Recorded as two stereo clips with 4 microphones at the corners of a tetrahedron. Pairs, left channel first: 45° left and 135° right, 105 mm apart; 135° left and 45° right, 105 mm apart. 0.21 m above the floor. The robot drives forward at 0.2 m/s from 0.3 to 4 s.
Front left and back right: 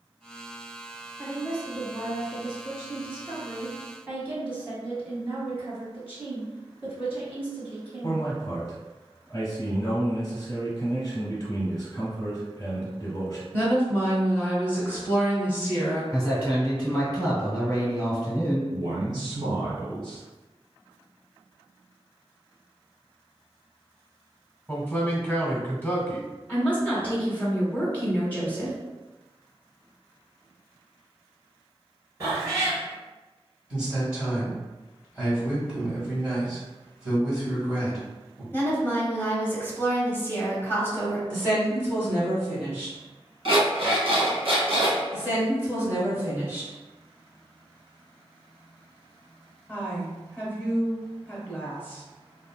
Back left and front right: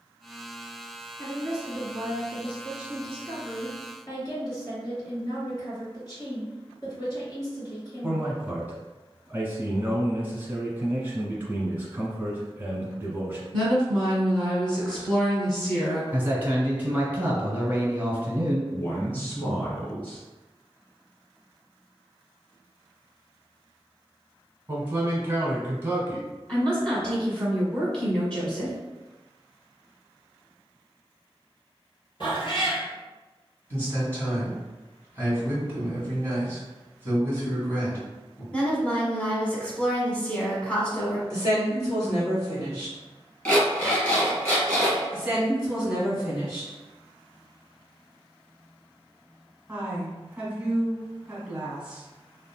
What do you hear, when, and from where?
1.2 s a woman speaking: 155° left, 1.9 m; by 8.2 s 160° left, 2 m
8.0 s a man speaking: 15° left, 1.1 m
13.5 s a woman speaking: 60° left, 1.4 m
16.1 s a man speaking: 15° left, 1.3 m
18.7 s a man speaking: 155° right, 1.8 m
24.7 s a man speaking: 5° right, 1.1 m
26.5 s a woman speaking: 80° left, 1.3 m
32.2 s a cat meowing: 165° left, 1.9 m
33.7 s a man speaking: 160° left, 1.6 m
38.5 s a woman speaking: 75° left, 1.0 m
41.3 s a woman speaking: 160° left, 1.7 m
43.5 s an alarm clock: 160° right, 1.8 m
45.1 s a woman speaking: 110° right, 1.4 m
49.7 s a woman speaking: 10° left, 1.0 m